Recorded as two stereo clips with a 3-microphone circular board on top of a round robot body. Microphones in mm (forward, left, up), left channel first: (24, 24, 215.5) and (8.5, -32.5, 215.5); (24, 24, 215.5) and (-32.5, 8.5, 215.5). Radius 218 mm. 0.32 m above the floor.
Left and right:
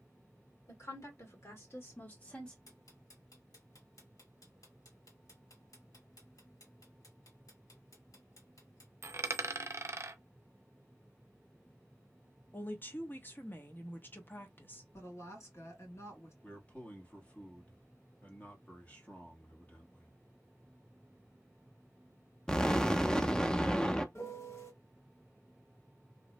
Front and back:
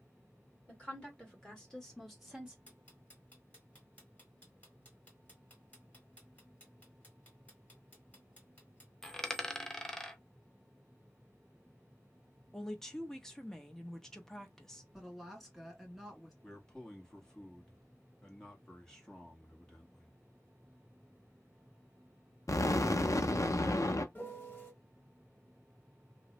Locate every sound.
0.7 s a woman speaking: 85° left, 2 m; by 2.6 s 135° left, 1.1 m
2.7 s ticking: 80° left, 1.9 m
9.0 s a dropped coin: 65° right, 0.5 m
12.5 s a woman speaking: 90° left, 1.0 m
14.9 s a woman speaking: 105° left, 2 m
16.4 s a man speaking: 75° left, 1.4 m
22.5 s an explosion: straight ahead, 0.6 m
24.1 s a piano: 65° left, 2.5 m